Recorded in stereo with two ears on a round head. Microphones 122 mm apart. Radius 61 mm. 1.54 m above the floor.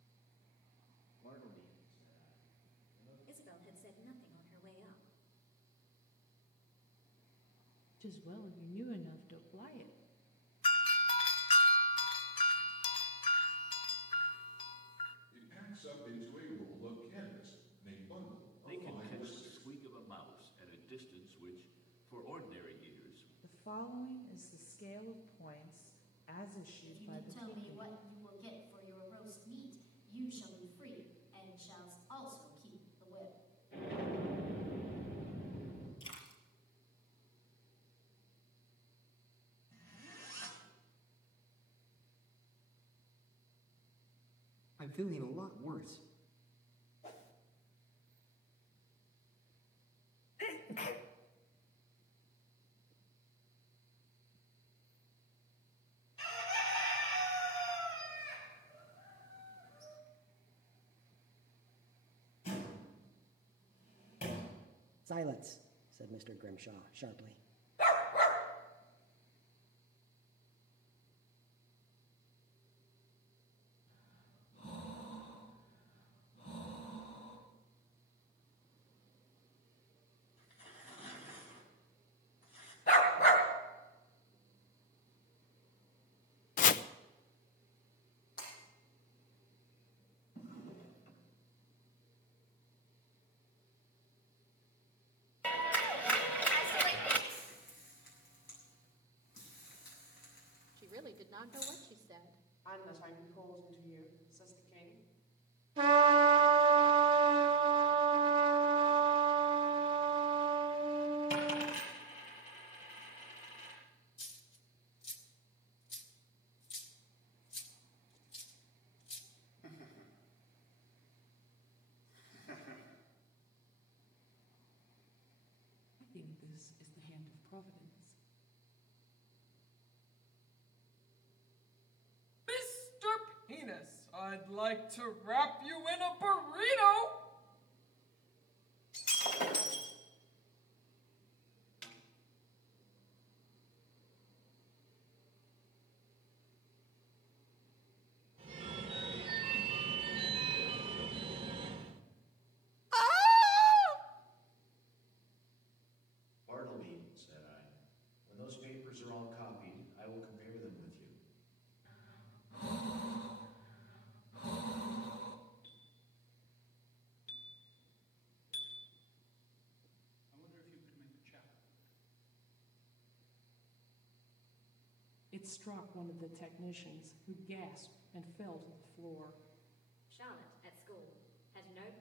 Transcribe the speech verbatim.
Isabel had said nothing on her way up. "'Tis well you knew enough to apply it." It packs up into a roll of canvas and a bundle. They can catch the squeak of a mouse at a distance which, for ordinary ears... The following is the scale of points as issued by the... If you tell me what you will get for your roast meat, you shall be free, and shall also keep the whip. I'm feeling a lot worse. "Silence," said Mister Grimshaw sharply. Really did not know what she said. "And that I'm beholden to you," says the king. I think this is the hand of Providence. Penis, I'd like to wrap you in a burrito! Ah! "Bartleby," said I, "when those papers are all copied, I will compare them with you." It struck one of the technicians, who gasped and fell to the floor. Charlotte, at school, had no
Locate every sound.
1.2 s a man speaking: 65° left (ahead or behind), 2 m; by 3.2 s 75° left (ahead or behind), 4.5 m
3.3 s a woman speaking: 75° left (ahead or behind), 4 m
8.0 s a woman speaking: 55° left (ahead or behind), 1.2 m
10.6 s a doorbell: 35° left (ahead or behind), 0.6 m
15.3 s a man speaking: 80° left, 7 m
18.6 s a man speaking: 25° left (ahead or behind), 3.5 m
23.4 s a woman speaking: 60° left (ahead or behind), 1.0 m
26.8 s a woman speaking: 30° left (ahead or behind), 5.5 m
33.7 s an explosion: 80° left, 7.5 m
36.0 s a dropped coin: 40° left (ahead or behind), 4.5 m
39.7 s a zipper: 25° left (ahead or behind), 2.5 m
44.8 s a man speaking: 20° left (ahead or behind), 2.0 m
47.0 s a whoosh: 50° left (ahead or behind), 1.5 m
50.4 s a sneeze: 55° left (ahead or behind), 1.0 m
56.2 s a bird: 35° left (ahead or behind), 4 m
62.5 s a door slam: 50° left (ahead or behind), 8 m
65.1 s a man speaking: 65° right (ahead or behind), 0.5 m
67.8 s a dog barking: 65° left (ahead or behind), 2.5 m
73.9 s breathing: 50° left (ahead or behind), 7 m
80.4 s tearing paper: 45° left (ahead or behind), 3.5 m
82.9 s a dog barking: 65° left (ahead or behind), 3 m
86.6 s chopping: 60° left (ahead or behind), 0.5 m
88.4 s breaking glass: 80° left, 7.5 m
90.3 s a drawer: 75° left (ahead or behind), 3.5 m
95.4 s a clap: 10° left (ahead or behind), 1.7 m
97.3 s frying: 75° left (ahead or behind), 7.5 m
100.8 s a woman speaking: 25° right (ahead or behind), 1.1 m
102.7 s a woman speaking: 35° left (ahead or behind), 4 m
105.8 s a trumpet: 35° right (ahead or behind), 1.2 m
111.3 s a dropped coin: 50° left (ahead or behind), 5.5 m
114.2 s a dropped coin: 45° left (ahead or behind), 2.0 m
119.6 s laughter: 70° left (ahead or behind), 3 m
126.0 s a woman speaking: 70° left (ahead or behind), 2.0 m
132.5 s a shout: 5° left (ahead or behind), 0.8 m
138.9 s breaking glass: 70° left (ahead or behind), 3.5 m
141.8 s a snare drum: 10° left (ahead or behind), 2 m
148.4 s a phone ringing: 40° right (ahead or behind), 1.0 m
152.9 s a scream: 5° left (ahead or behind), 0.6 m
156.5 s a man speaking: 70° left (ahead or behind), 7 m
161.8 s breathing: 75° left (ahead or behind), 1.6 m
165.6 s a bell: 55° left (ahead or behind), 2.5 m
170.3 s a man speaking: 75° left (ahead or behind), 8 m
175.3 s a woman speaking: 50° left (ahead or behind), 1.6 m
180.1 s a woman speaking: 85° left, 4.5 m